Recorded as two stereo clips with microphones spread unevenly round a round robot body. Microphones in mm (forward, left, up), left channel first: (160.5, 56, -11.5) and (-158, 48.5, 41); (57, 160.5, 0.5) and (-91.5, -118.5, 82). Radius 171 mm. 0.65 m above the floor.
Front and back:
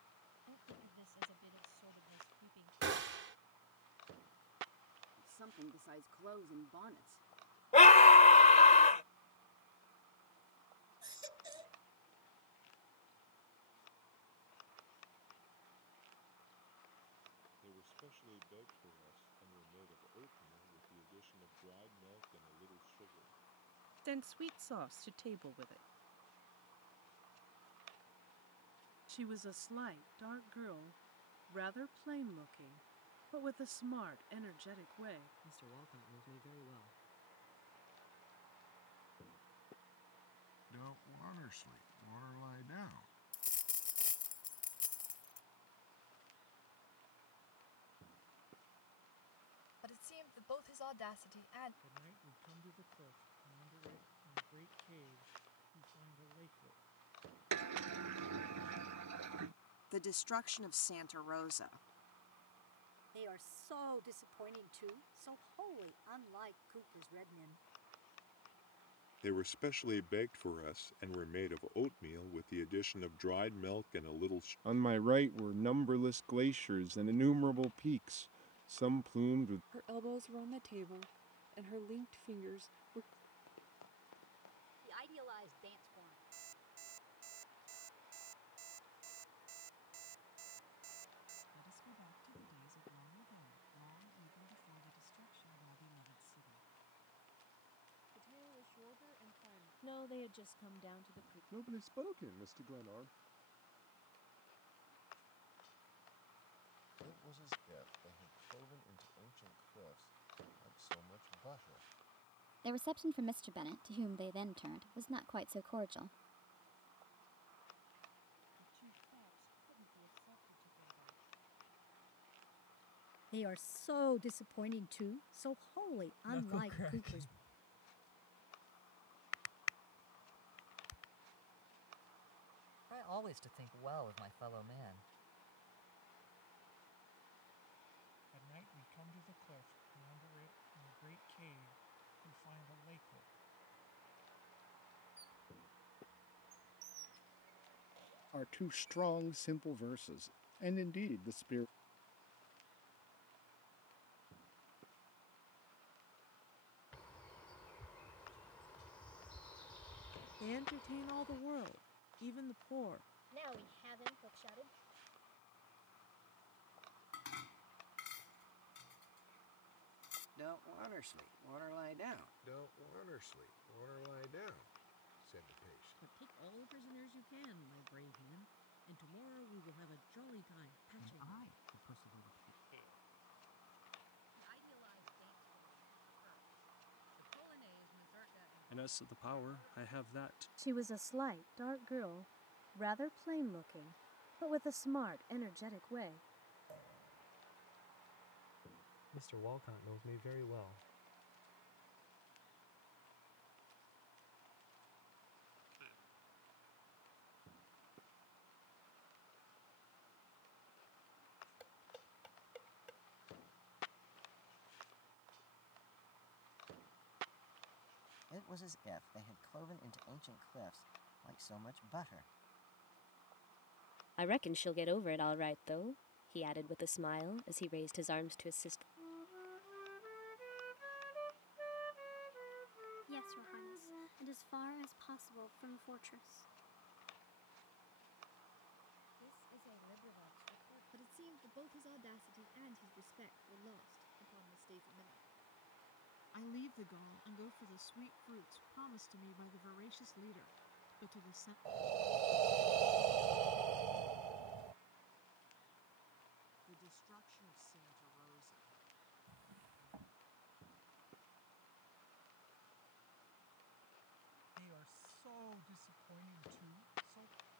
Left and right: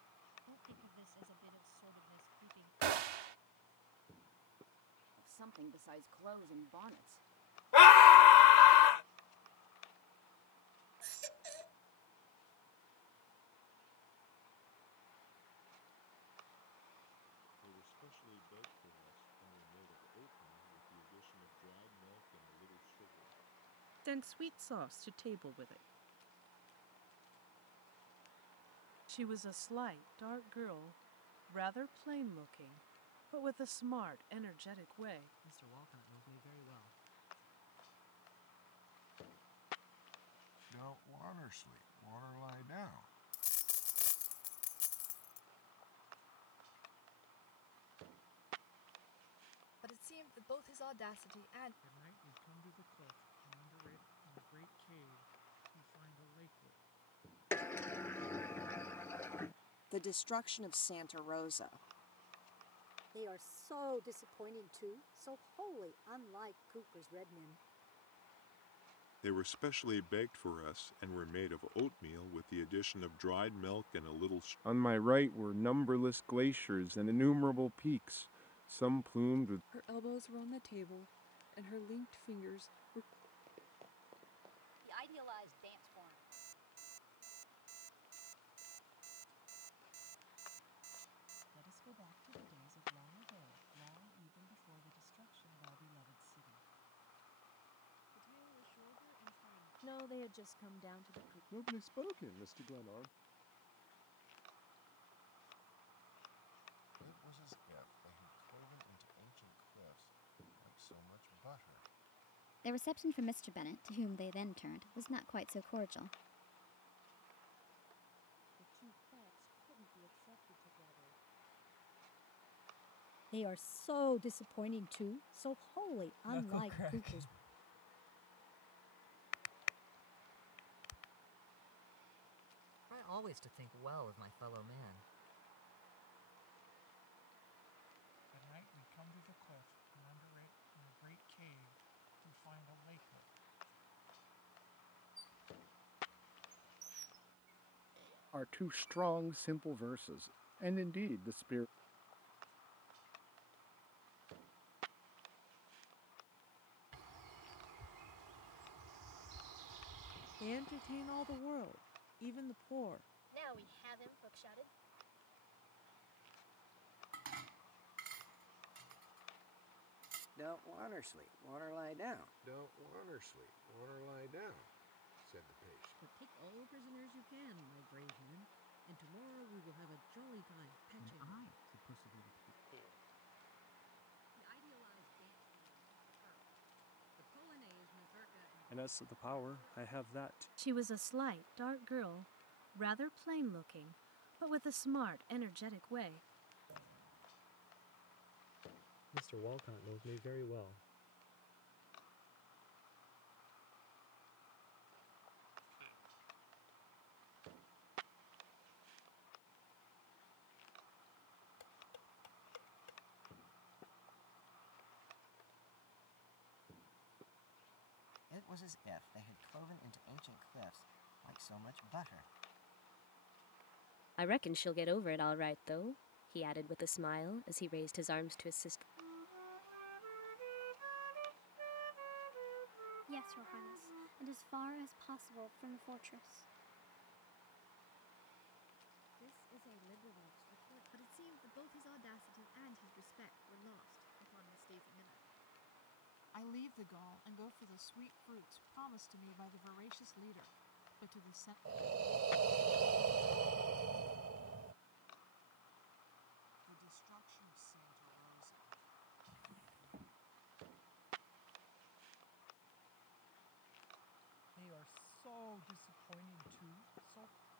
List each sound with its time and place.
0.5 s a woman speaking: 145° right
2.8 s a gunshot: 115° right
5.2 s a woman speaking: 120° right
7.7 s a scream: 70° left
11.0 s a baby crying: 100° right
17.6 s a man speaking: 110° left
24.1 s a woman speaking: 160° right
29.1 s a woman speaking: 125° right
35.4 s a man speaking: 75° left
40.7 s a man speaking: 45° left
43.3 s a dropped coin: 70° left
49.8 s a woman speaking: 5° left
51.8 s a man speaking: 115° left
57.5 s a sliding door: 145° left
59.9 s a woman speaking: 5° left
63.1 s a woman speaking: 155° left
69.2 s a man speaking: 50° left
74.7 s a man speaking: 125° left
79.7 s a woman speaking: 110° left
83.1 s running footsteps: 55° right; by 84.7 s 40° right
84.8 s a woman speaking: 120° right
86.3 s an alarm clock: 155° right
91.5 s a woman speaking: 45° right
98.2 s a woman speaking: 100° left
99.8 s a woman speaking: 35° left
101.5 s a man speaking: 95° left
107.0 s a man speaking: 80° left
112.6 s a woman speaking: 100° left
118.6 s a woman speaking: 160° left
123.3 s a woman speaking: 20° left
126.3 s a crack: 45° left
132.9 s a man speaking: 160° right
138.3 s a man speaking: 70° left
145.2 s a squeak: 175° right
148.3 s a man speaking: 15° right
156.9 s a bird: 80° right
160.4 s a woman speaking: 30° left
163.3 s a woman speaking: 105° right
167.1 s dishes clattering: 60° right
170.4 s a man speaking: 150° left
172.4 s a man speaking: 50° right
176.0 s a woman speaking: 55° right
181.0 s a man speaking: 10° left
182.6 s a man speaking: 15° right
184.4 s a woman speaking: 175° right
188.7 s a man speaking: 5° right
190.6 s a woman speaking: 90° right
196.7 s a pop: 165° right
199.1 s a man speaking: 5° left
205.7 s a man speaking: 135° right
211.6 s dishes clattering: 95° left
218.3 s a man speaking: 80° left
224.2 s a woman speaking: 45° left
229.0 s a flute: 80° right
233.1 s a woman speaking: 45° right
239.2 s a woman speaking: straight ahead
240.9 s a woman speaking: 115° left
246.3 s a woman speaking: 55° left
251.7 s breathing: 165° right
256.7 s a woman speaking: 85° right
259.3 s a drawer: straight behind
264.6 s a woman speaking: 145° left